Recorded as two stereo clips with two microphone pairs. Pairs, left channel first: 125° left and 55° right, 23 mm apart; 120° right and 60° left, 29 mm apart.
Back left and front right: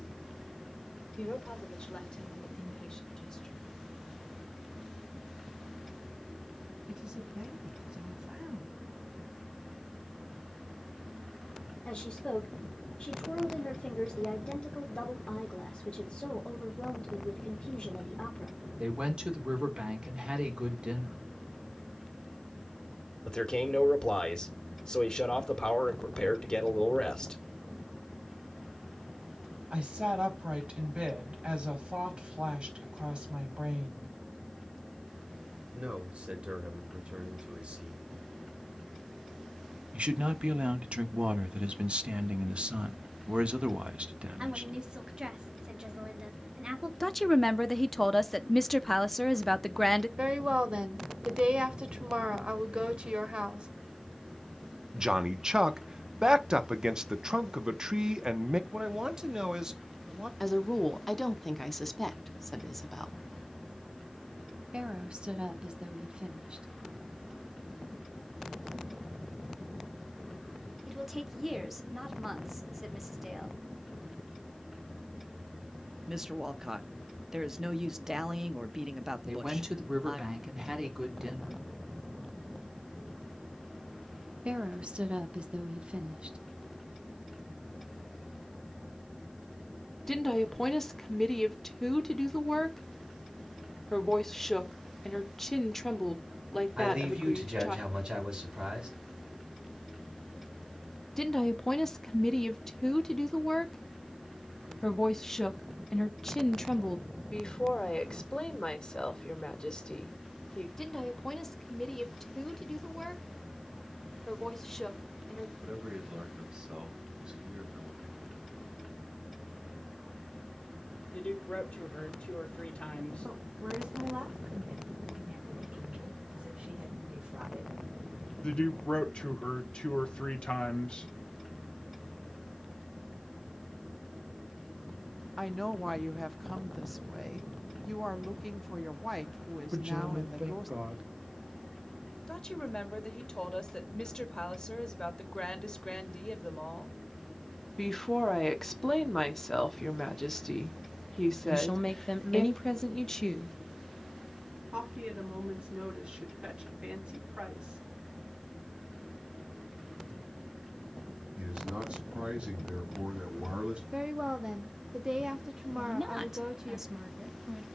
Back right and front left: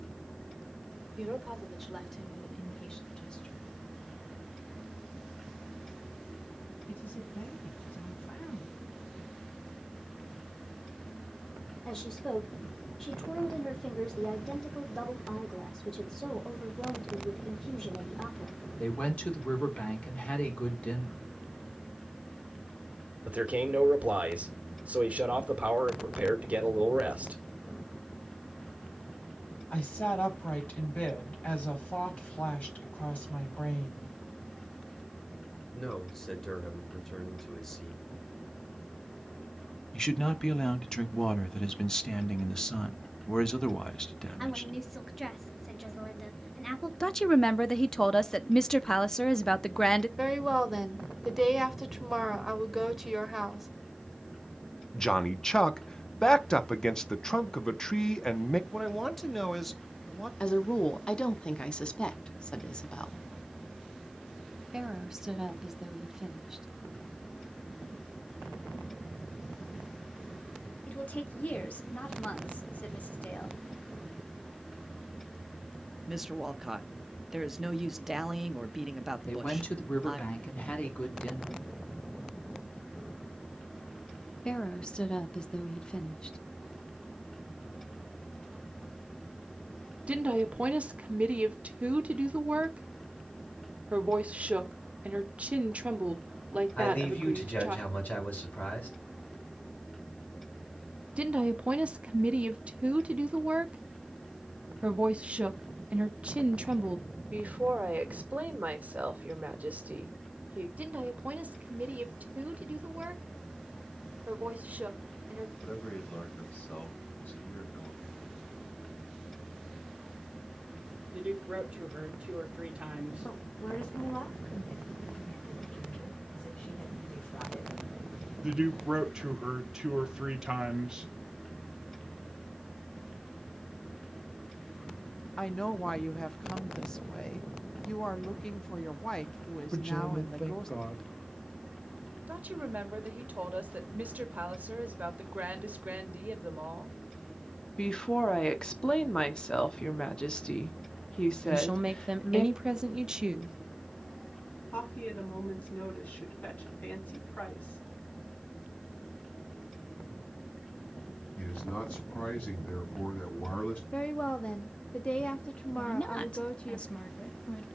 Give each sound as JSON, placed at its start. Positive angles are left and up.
{"t": 1.2, "sound": "a woman speaking", "azimuth_deg": 135, "distance_m": 2.0}
{"t": 6.9, "sound": "a man speaking", "azimuth_deg": -120, "distance_m": 4.0}
{"t": 11.8, "sound": "a woman speaking", "azimuth_deg": 160, "distance_m": 2.0}
{"t": 18.8, "sound": "a woman speaking", "azimuth_deg": -100, "distance_m": 2.0}
{"t": 23.2, "sound": "a man speaking", "azimuth_deg": 80, "distance_m": 1.9}
{"t": 29.7, "sound": "a woman speaking", "azimuth_deg": -100, "distance_m": 4.0}
{"t": 35.7, "sound": "a man speaking", "azimuth_deg": -50, "distance_m": 1.8}
{"t": 39.9, "sound": "a man speaking", "azimuth_deg": -65, "distance_m": 0.9}
{"t": 44.4, "sound": "a woman speaking", "azimuth_deg": -40, "distance_m": 1.3}
{"t": 47.0, "sound": "a woman speaking", "azimuth_deg": -175, "distance_m": 0.6}
{"t": 50.2, "sound": "a woman speaking", "azimuth_deg": -30, "distance_m": 1.3}
{"t": 54.9, "sound": "a man speaking", "azimuth_deg": -85, "distance_m": 0.7}
{"t": 58.7, "sound": "a man speaking", "azimuth_deg": -50, "distance_m": 0.9}
{"t": 60.4, "sound": "a woman speaking", "azimuth_deg": -165, "distance_m": 0.8}
{"t": 64.7, "sound": "a woman speaking", "azimuth_deg": -15, "distance_m": 1.2}
{"t": 70.9, "sound": "a woman speaking", "azimuth_deg": -140, "distance_m": 1.6}
{"t": 76.1, "sound": "a woman speaking", "azimuth_deg": -15, "distance_m": 0.7}
{"t": 79.3, "sound": "a woman speaking", "azimuth_deg": -125, "distance_m": 1.6}
{"t": 84.5, "sound": "a woman speaking", "azimuth_deg": -75, "distance_m": 0.9}
{"t": 90.1, "sound": "a woman speaking", "azimuth_deg": 50, "distance_m": 1.2}
{"t": 96.8, "sound": "a man speaking", "azimuth_deg": -110, "distance_m": 4.5}
{"t": 101.2, "sound": "a woman speaking", "azimuth_deg": 60, "distance_m": 0.9}
{"t": 107.3, "sound": "a woman speaking", "azimuth_deg": 75, "distance_m": 1.8}
{"t": 110.8, "sound": "a woman speaking", "azimuth_deg": 45, "distance_m": 1.2}
{"t": 115.6, "sound": "a man speaking", "azimuth_deg": -110, "distance_m": 3.5}
{"t": 121.1, "sound": "a man speaking", "azimuth_deg": 110, "distance_m": 1.6}
{"t": 123.2, "sound": "a woman speaking", "azimuth_deg": -95, "distance_m": 2.5}
{"t": 128.4, "sound": "a man speaking", "azimuth_deg": 125, "distance_m": 1.3}
{"t": 135.4, "sound": "a woman speaking", "azimuth_deg": -160, "distance_m": 0.6}
{"t": 139.7, "sound": "a man speaking", "azimuth_deg": -75, "distance_m": 1.3}
{"t": 142.3, "sound": "a woman speaking", "azimuth_deg": 70, "distance_m": 1.6}
{"t": 147.8, "sound": "a woman speaking", "azimuth_deg": -170, "distance_m": 1.0}
{"t": 151.4, "sound": "a woman speaking", "azimuth_deg": 95, "distance_m": 0.8}
{"t": 154.7, "sound": "a woman speaking", "azimuth_deg": -95, "distance_m": 3.5}
{"t": 161.4, "sound": "a man speaking", "azimuth_deg": -100, "distance_m": 4.5}
{"t": 163.9, "sound": "a woman speaking", "azimuth_deg": -110, "distance_m": 0.6}
{"t": 165.8, "sound": "a woman speaking", "azimuth_deg": -125, "distance_m": 0.9}